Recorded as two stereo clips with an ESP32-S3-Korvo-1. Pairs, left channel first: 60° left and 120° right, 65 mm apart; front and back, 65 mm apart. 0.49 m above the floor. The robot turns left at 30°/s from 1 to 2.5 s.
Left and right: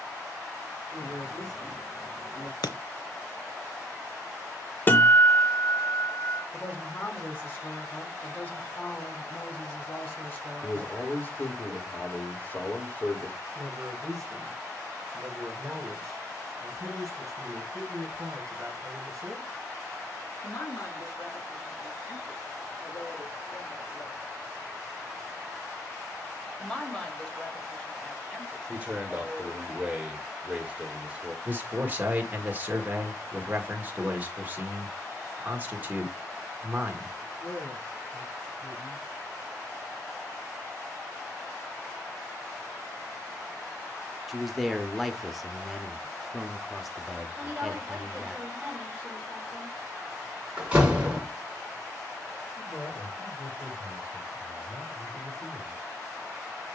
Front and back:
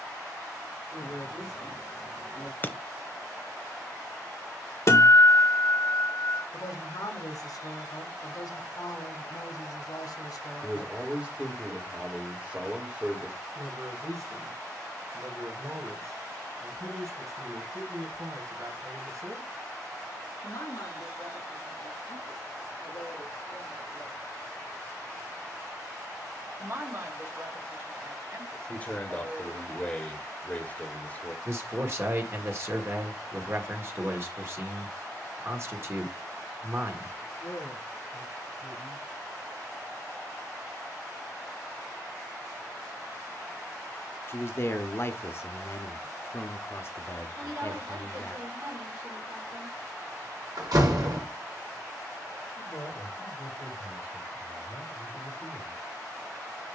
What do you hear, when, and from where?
0.9 s a man speaking: 55° left, 6 m; by 2.5 s 10° left, 6 m
2.6 s breaking glass: 60° left, 0.7 m
4.9 s a guitar: 10° left, 0.9 m
6.5 s a woman speaking: 5° left, 2 m
10.6 s a man speaking: 115° left, 2 m
13.6 s a man speaking: 150° right, 3 m
20.4 s a woman speaking: 30° left, 4.5 m
26.6 s a woman speaking: 135° left, 2 m
28.7 s a man speaking: 50° right, 1.4 m
31.4 s a man speaking: 165° right, 1.5 m
37.4 s a man speaking: 10° left, 5 m
44.3 s a man speaking: 30° right, 1.0 m
47.4 s a woman speaking: 175° left, 1.9 m
50.6 s a door slam: 175° left, 3.5 m
52.6 s a man speaking: 25° left, 3 m